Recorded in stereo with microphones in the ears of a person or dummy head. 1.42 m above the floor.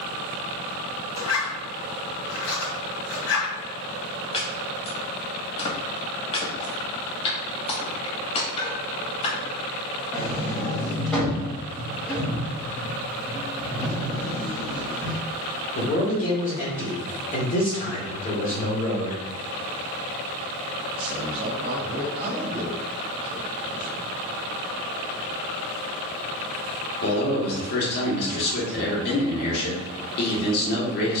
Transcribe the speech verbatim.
The world again was empty, and this time there was no road. Sounds like not very common. Although it was the first time Mister Swift had ever been in an airship, he even snowed great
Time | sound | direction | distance
1.2 | a zipper | 85° left | 1.1 m
4.3 | chopping | 30° left (ahead or behind) | 1.5 m
10.1 | a sliding door | centre (ahead or behind) | 1.6 m
15.8 | a man speaking | 45° left (ahead or behind) | 1.7 m
21.0 | a man speaking | 35° right (ahead or behind) | 1.9 m
27.0 | a man speaking | 60° left (ahead or behind) | 1.5 m